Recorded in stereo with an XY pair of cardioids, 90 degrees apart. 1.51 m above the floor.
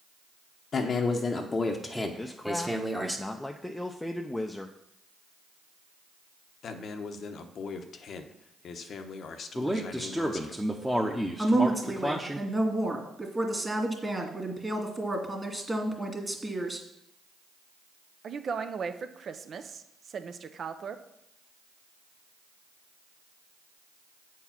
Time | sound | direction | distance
0.7 | a man speaking | 55° left | 0.9 m
2.2 | a man speaking | 15° left | 0.6 m
6.6 | a man speaking | 65° left | 0.9 m
9.6 | a man speaking | straight ahead | 0.9 m
11.4 | a woman speaking | 15° right | 2 m
18.2 | a woman speaking | 50° right | 0.8 m